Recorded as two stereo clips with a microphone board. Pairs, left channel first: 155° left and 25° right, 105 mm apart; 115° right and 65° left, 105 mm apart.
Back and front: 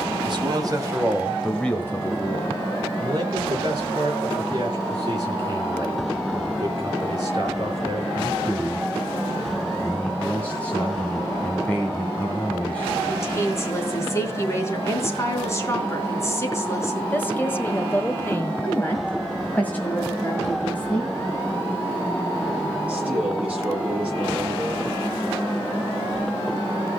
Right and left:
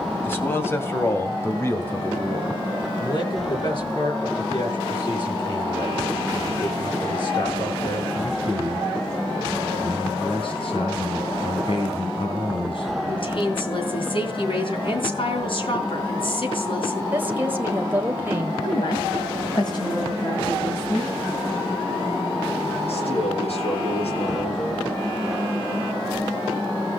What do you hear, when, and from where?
0.2 s a man speaking: 45° right, 2.5 m; by 2.6 s 175° left, 2.5 m
3.0 s a man speaking: 70° right, 6 m
8.2 s a man speaking: 130° right, 3 m
13.1 s a woman speaking: 140° right, 4 m
17.1 s a woman speaking: 110° left, 1.3 m
18.6 s a woman speaking: 135° right, 2 m
22.9 s a man speaking: 100° right, 6.5 m